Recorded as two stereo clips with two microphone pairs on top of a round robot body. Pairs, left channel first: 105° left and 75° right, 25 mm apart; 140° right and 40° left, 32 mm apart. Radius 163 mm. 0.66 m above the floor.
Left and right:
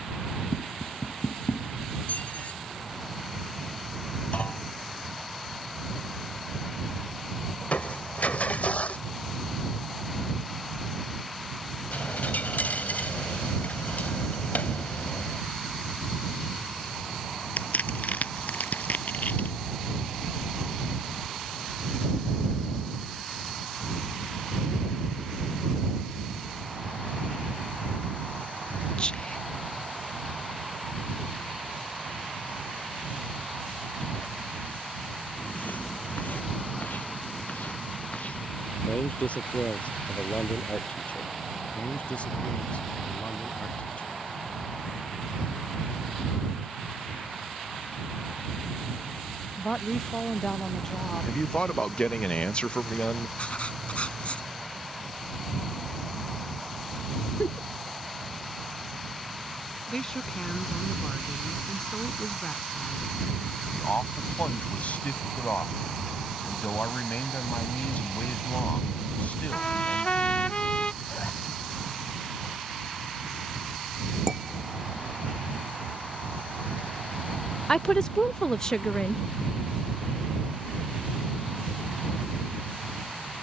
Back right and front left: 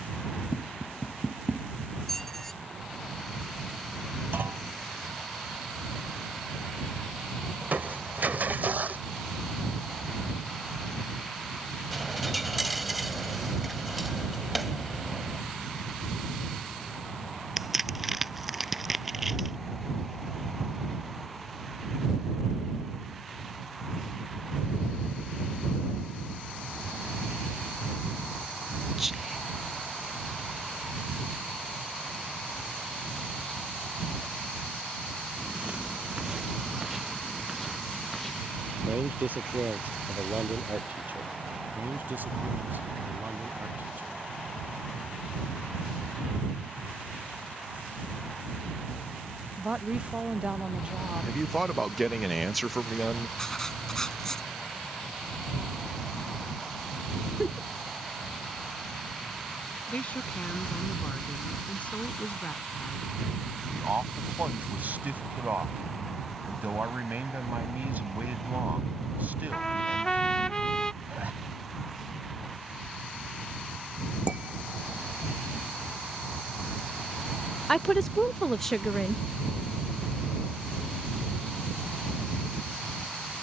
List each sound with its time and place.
0.5 s tapping: 115° left
2.1 s a squeak: 140° left
4.3 s a clunk: 65° left
7.6 s crushing: 75° left
11.9 s a dropped coin: 130° left
17.6 s a crack: 125° left
29.0 s whispering: 120° left
35.4 s footsteps: 90° left; by 38.7 s 140° left
38.9 s a man speaking: 75° left
41.8 s a man speaking: 65° left
49.6 s a woman speaking: 45° left
51.2 s a man speaking: 130° left
53.4 s writing: 145° left
57.4 s a giggle: 125° left
59.9 s a woman speaking: 175° left
63.7 s a man speaking: 75° left
69.5 s a trumpet: 155° left
71.0 s a zipper: 80° left
74.3 s dishes clattering: 15° right
77.7 s a woman speaking: 150° left